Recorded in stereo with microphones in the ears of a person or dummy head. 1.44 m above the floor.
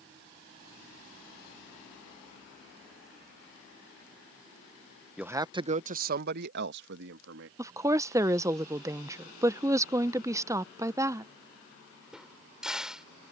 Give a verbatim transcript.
You'll have to go to somebody else for the information. Of course there is a little danger, but who is going to be stopped by that?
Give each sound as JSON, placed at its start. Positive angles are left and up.
{"t": 5.2, "sound": "a man speaking", "side_deg": 0}
{"t": 7.6, "sound": "a woman speaking", "side_deg": -20}
{"t": 12.1, "sound": "a crack", "side_deg": 0}